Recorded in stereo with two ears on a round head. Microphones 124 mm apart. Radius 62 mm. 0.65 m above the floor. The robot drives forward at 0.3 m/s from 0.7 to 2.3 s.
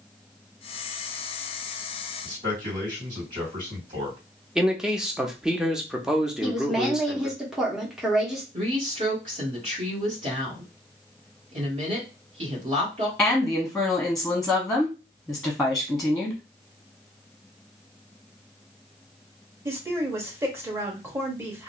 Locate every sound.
2.2 s a man speaking: 60° right (ahead or behind), 2.5 m
4.5 s a man speaking: 5° right (ahead or behind), 0.6 m
6.4 s a woman speaking: 5° right (ahead or behind), 1.0 m
8.5 s a woman speaking: 55° right (ahead or behind), 2.0 m
13.2 s a woman speaking: centre (ahead or behind), 0.9 m
19.6 s a woman speaking: 20° right (ahead or behind), 0.9 m